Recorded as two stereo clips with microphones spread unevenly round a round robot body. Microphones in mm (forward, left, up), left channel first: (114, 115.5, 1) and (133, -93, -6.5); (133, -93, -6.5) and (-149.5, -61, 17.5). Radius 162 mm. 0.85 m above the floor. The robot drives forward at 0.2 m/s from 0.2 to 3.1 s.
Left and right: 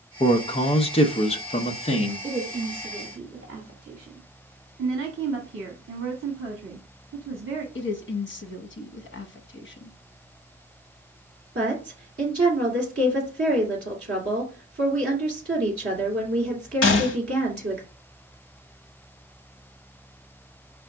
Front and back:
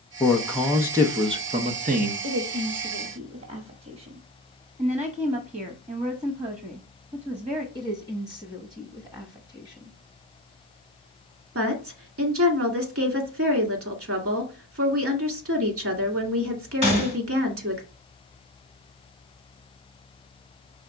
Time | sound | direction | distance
0.2 | a man speaking | 65° left | 0.6 m
2.2 | a woman speaking | 140° right | 1.4 m
4.8 | a woman speaking | 120° right | 1.0 m
7.8 | a woman speaking | 95° left | 1.2 m
11.6 | a woman speaking | 145° right | 2 m
16.8 | a gunshot | 100° left | 1.0 m